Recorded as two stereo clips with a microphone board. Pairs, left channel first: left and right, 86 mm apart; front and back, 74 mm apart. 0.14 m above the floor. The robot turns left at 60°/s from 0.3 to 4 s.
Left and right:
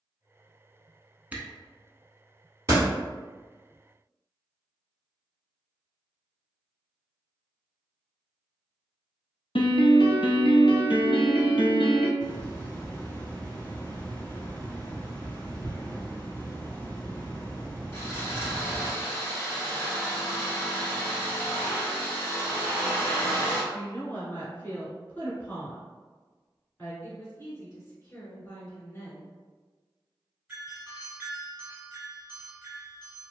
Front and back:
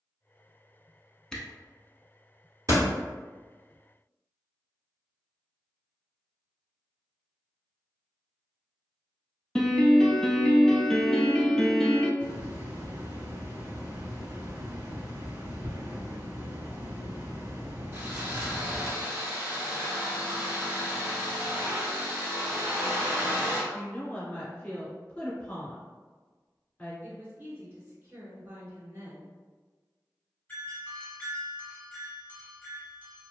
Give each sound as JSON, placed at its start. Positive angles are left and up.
{"t": 1.3, "sound": "a camera shutter", "azimuth_deg": -65, "distance_m": 0.6}
{"t": 2.7, "sound": "a door slam", "azimuth_deg": -140, "distance_m": 2.0}
{"t": 9.6, "sound": "a piano", "azimuth_deg": 80, "distance_m": 0.6}
{"t": 12.2, "sound": "a hiss", "azimuth_deg": 150, "distance_m": 1.9}
{"t": 17.9, "sound": "sawing", "azimuth_deg": 140, "distance_m": 1.1}
{"t": 23.7, "sound": "a woman speaking", "azimuth_deg": 55, "distance_m": 1.8}
{"t": 27.0, "sound": "a woman speaking", "azimuth_deg": 135, "distance_m": 1.6}
{"t": 30.5, "sound": "a doorbell", "azimuth_deg": -45, "distance_m": 1.7}